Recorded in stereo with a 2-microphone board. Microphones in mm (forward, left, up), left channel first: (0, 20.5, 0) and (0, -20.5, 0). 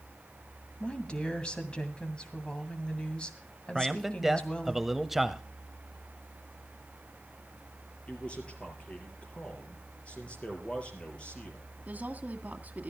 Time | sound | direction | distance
0.8 | a woman speaking | 25° left (ahead or behind) | 2 m
3.8 | a man speaking | 5° right (ahead or behind) | 1.0 m
8.1 | a man speaking | 30° left (ahead or behind) | 5.5 m
11.9 | a woman speaking | 40° right (ahead or behind) | 1.8 m